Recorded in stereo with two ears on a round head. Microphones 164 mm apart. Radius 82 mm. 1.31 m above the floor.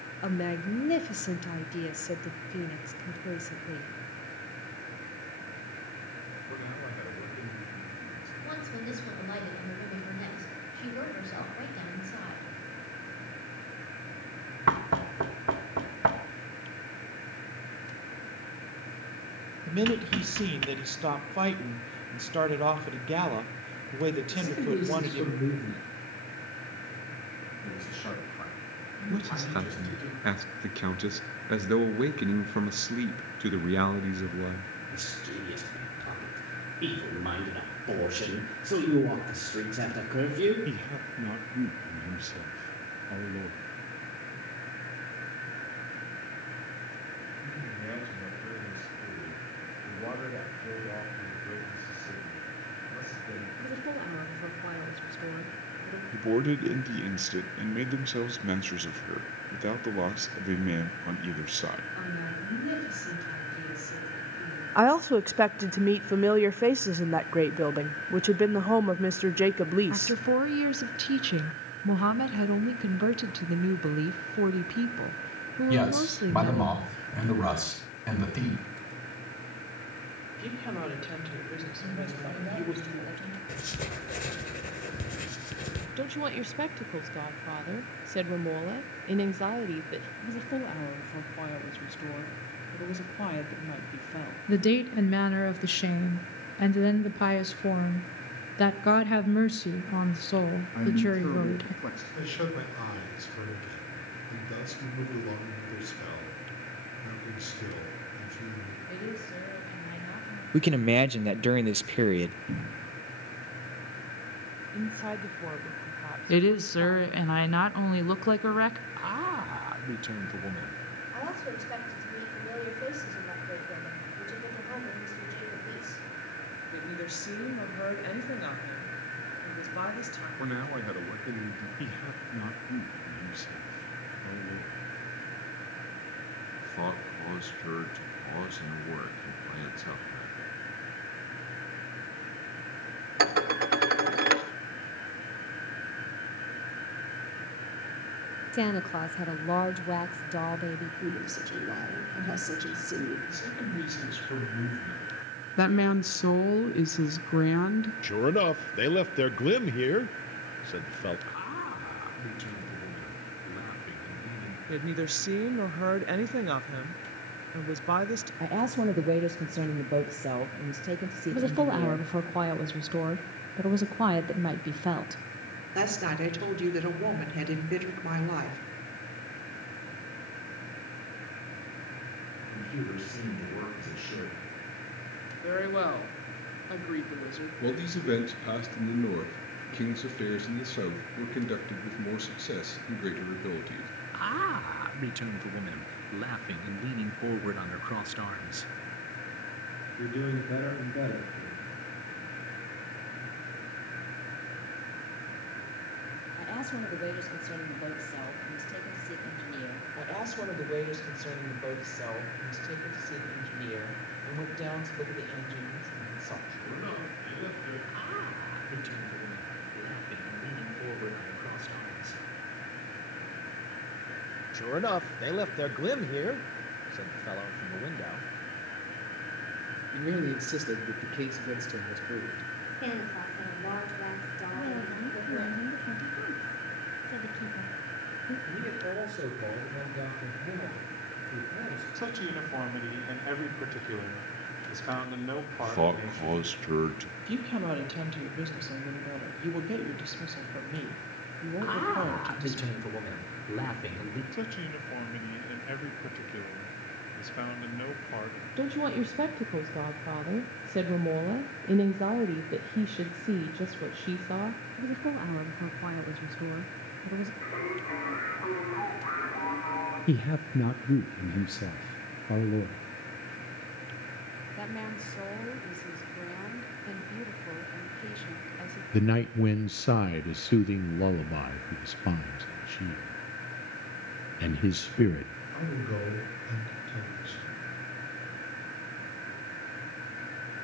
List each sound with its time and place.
0.2 s a woman speaking: 40° left (ahead or behind), 1.3 m
6.5 s a man speaking: 55° left (ahead or behind), 5.5 m
8.4 s a woman speaking: 45° left (ahead or behind), 6 m
14.7 s knocking: 65° right (ahead or behind), 1.4 m
19.7 s a man speaking: 30° right (ahead or behind), 2 m
24.3 s a man speaking: 45° left (ahead or behind), 4 m
27.6 s a man speaking: 25° left (ahead or behind), 9 m
29.1 s a man speaking: 65° right (ahead or behind), 1.1 m
34.9 s a man speaking: 45° right (ahead or behind), 4 m
40.6 s a man speaking: 40° right (ahead or behind), 1.8 m
47.4 s a man speaking: 10° left (ahead or behind), 6 m
53.6 s a woman speaking: 65° right (ahead or behind), 2.5 m
56.1 s a man speaking: 40° right (ahead or behind), 1.1 m
62.0 s a woman speaking: 85° left, 10 m
64.8 s a woman speaking: 10° right (ahead or behind), 0.5 m
69.9 s a woman speaking: 85° right, 0.9 m
75.7 s a man speaking: 15° left (ahead or behind), 9.5 m
80.3 s a woman speaking: 5° right (ahead or behind), 4.5 m
81.8 s a man speaking: 35° right (ahead or behind), 7 m
83.5 s writing: 45° left (ahead or behind), 2.5 m
86.0 s a woman speaking: 35° right (ahead or behind), 0.7 m
90.2 s a woman speaking: 35° left (ahead or behind), 2 m
94.5 s a woman speaking: 55° left (ahead or behind), 1.0 m
100.7 s a man speaking: 65° left (ahead or behind), 1.8 m
102.2 s a man speaking: 75° left (ahead or behind), 5 m
108.9 s a woman speaking: 50° left (ahead or behind), 2.5 m
110.5 s a man speaking: 30° right (ahead or behind), 0.5 m
112.5 s a cupboard door: 75° right (ahead or behind), 1.6 m
114.7 s a woman speaking: 10° right (ahead or behind), 1.5 m
116.3 s a woman speaking: 85° left, 0.7 m
119.0 s a man speaking: 25° right (ahead or behind), 1.1 m
121.1 s a woman speaking: 15° left (ahead or behind), 5.5 m
126.7 s a woman speaking: 60° left (ahead or behind), 3.5 m
130.4 s a man speaking: 75° right (ahead or behind), 2 m
131.8 s a man speaking: 75° left (ahead or behind), 1.6 m
136.6 s a man speaking: 75° left (ahead or behind), 1.5 m
143.2 s dishes clattering: 50° right (ahead or behind), 1.2 m
148.5 s a woman speaking: 25° left (ahead or behind), 1.0 m
151.0 s a woman speaking: 20° right (ahead or behind), 4 m
153.3 s a man speaking: 55° left (ahead or behind), 8 m
155.6 s a woman speaking: 75° left (ahead or behind), 0.6 m
158.0 s a man speaking: 40° left (ahead or behind), 0.7 m
161.3 s a man speaking: 65° left (ahead or behind), 3.5 m
164.7 s a woman speaking: 60° right (ahead or behind), 0.5 m
168.4 s a woman speaking: 40° right (ahead or behind), 1.0 m
171.3 s a woman speaking: 25° right (ahead or behind), 1.4 m
175.8 s a woman speaking: 45° right (ahead or behind), 3.5 m
182.4 s a man speaking: 75° left (ahead or behind), 4.5 m
185.4 s a woman speaking: 70° left (ahead or behind), 2.5 m
187.6 s a man speaking: 55° left (ahead or behind), 2 m
194.1 s a man speaking: 65° right (ahead or behind), 0.9 m
200.0 s a man speaking: 70° left (ahead or behind), 3.5 m
206.4 s a woman speaking: 30° left (ahead or behind), 3 m
210.0 s a woman speaking: centre (ahead or behind), 6 m
216.5 s a man speaking: 80° left, 10 m
217.9 s a man speaking: 40° right (ahead or behind), 5 m
224.5 s a man speaking: 20° left (ahead or behind), 1.1 m
229.9 s a man speaking: 40° right (ahead or behind), 2 m
232.8 s a woman speaking: 35° left (ahead or behind), 5 m
234.5 s a woman speaking: 60° left (ahead or behind), 2 m
238.5 s a man speaking: 50° right (ahead or behind), 6.5 m
241.9 s a man speaking: 20° right (ahead or behind), 4 m
245.6 s a man speaking: 40° right (ahead or behind), 1.4 m
247.2 s a woman speaking: 30° right (ahead or behind), 2.5 m
251.6 s a man speaking: 15° left (ahead or behind), 4.5 m
254.3 s a man speaking: 45° left (ahead or behind), 1.6 m
258.6 s a woman speaking: 35° right (ahead or behind), 1.2 m
264.8 s a woman speaking: 75° right (ahead or behind), 0.8 m
267.4 s singing: 25° left (ahead or behind), 9 m
270.1 s a man speaking: 50° left (ahead or behind), 0.8 m
274.6 s a woman speaking: 5° left (ahead or behind), 2.5 m
278.9 s a man speaking: 55° left (ahead or behind), 0.5 m
285.5 s a man speaking: 65° left (ahead or behind), 6.5 m